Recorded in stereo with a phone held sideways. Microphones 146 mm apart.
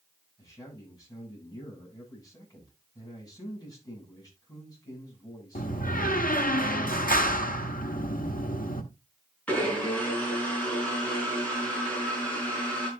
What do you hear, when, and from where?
0.4 s a man speaking: 25° left (ahead or behind), 9.5 m
5.5 s a door slam: 70° left (ahead or behind), 1.3 m
9.5 s a blender: 10° left (ahead or behind), 5.5 m